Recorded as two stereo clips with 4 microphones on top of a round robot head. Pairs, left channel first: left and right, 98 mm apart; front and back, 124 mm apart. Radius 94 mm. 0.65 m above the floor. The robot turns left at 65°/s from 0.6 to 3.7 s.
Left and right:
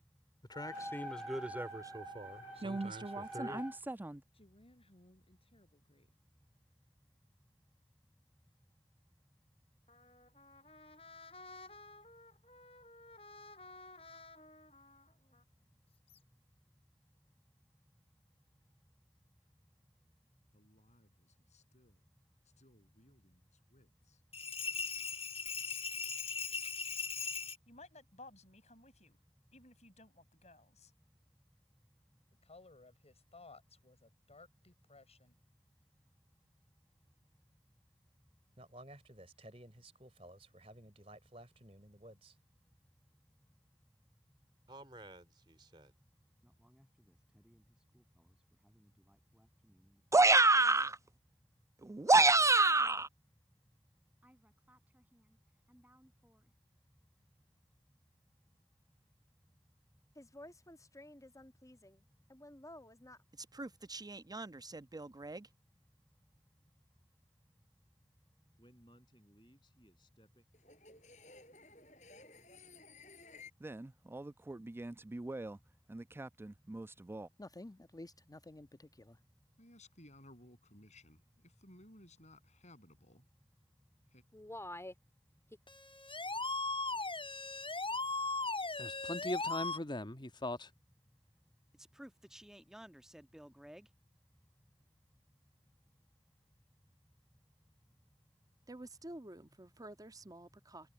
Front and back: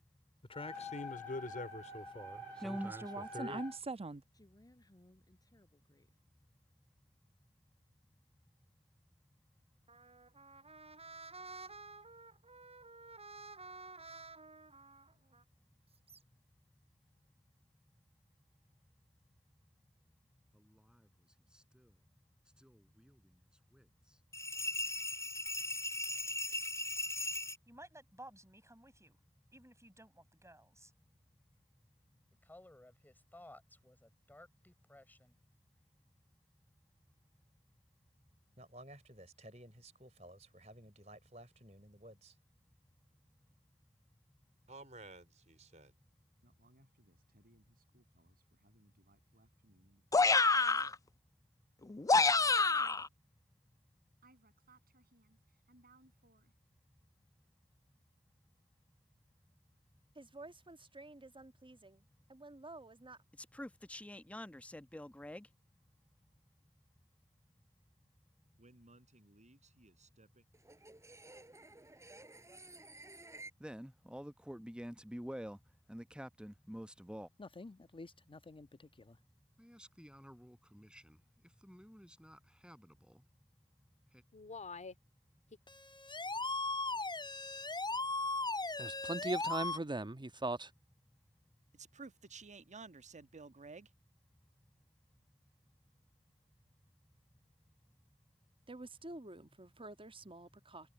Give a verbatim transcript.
The tracks seem as good as ever so far. No, Mister Watson, I'm set on... She ran home in terrible grief. Alive was he still, still wielding his wits. You might let Bobs and me come with you, even if you don't want the girls. The color of his thoughts was a dark depression. Not long after this, Teddy and his schoolfellows were having a delightful afternoon in the woods. Comrades, he said. Not long after this, Teddy and his schoolfellows were having a delightful afternoon in the woods. Hoo-yah! Woo-yah! Ivra clapped her hands and bounded forward. His voice when strained is unpleasing, and when low is not... It's proof that she ain't yonder, said Bill Gregg. When Munting leaves, he is stepping... Then all the court began to bewail, and the captain most of all. Nothing, at least nothing in particular. I ask the Honor Roll Commission, if the moon is not habitable... He... Why? He... There's plenty of time for them, he thought. It's proof that she ain't yonder, said Bill Gregg. There was still room for further small precaution.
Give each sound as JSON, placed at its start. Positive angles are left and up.
{"t": 0.4, "sound": "a man speaking", "azimuth_deg": 45}
{"t": 2.6, "sound": "a woman speaking", "azimuth_deg": -85}
{"t": 4.3, "sound": "a woman speaking", "azimuth_deg": 65}
{"t": 9.9, "sound": "a trumpet", "azimuth_deg": 140}
{"t": 15.9, "sound": "a squeak", "azimuth_deg": 140}
{"t": 20.5, "sound": "a man speaking", "azimuth_deg": 100}
{"t": 24.3, "sound": "a bell", "azimuth_deg": 70}
{"t": 27.7, "sound": "a woman speaking", "azimuth_deg": 115}
{"t": 32.3, "sound": "a woman speaking", "azimuth_deg": 80}
{"t": 38.6, "sound": "a man speaking", "azimuth_deg": -130}
{"t": 44.7, "sound": "a man speaking", "azimuth_deg": -140}
{"t": 46.4, "sound": "a man speaking", "azimuth_deg": -175}
{"t": 50.1, "sound": "a shout", "azimuth_deg": -50}
{"t": 54.2, "sound": "a woman speaking", "azimuth_deg": -170}
{"t": 60.1, "sound": "a woman speaking", "azimuth_deg": 145}
{"t": 63.3, "sound": "a man speaking", "azimuth_deg": -75}
{"t": 68.6, "sound": "a man speaking", "azimuth_deg": 150}
{"t": 70.5, "sound": "a squeak", "azimuth_deg": 115}
{"t": 73.6, "sound": "a man speaking", "azimuth_deg": -110}
{"t": 77.4, "sound": "a man speaking", "azimuth_deg": 45}
{"t": 79.6, "sound": "a man speaking", "azimuth_deg": 100}
{"t": 84.3, "sound": "a woman speaking", "azimuth_deg": 25}
{"t": 85.7, "sound": "a siren", "azimuth_deg": 55}
{"t": 88.8, "sound": "a man speaking", "azimuth_deg": 130}
{"t": 91.7, "sound": "a man speaking", "azimuth_deg": -175}
{"t": 98.7, "sound": "a woman speaking", "azimuth_deg": -140}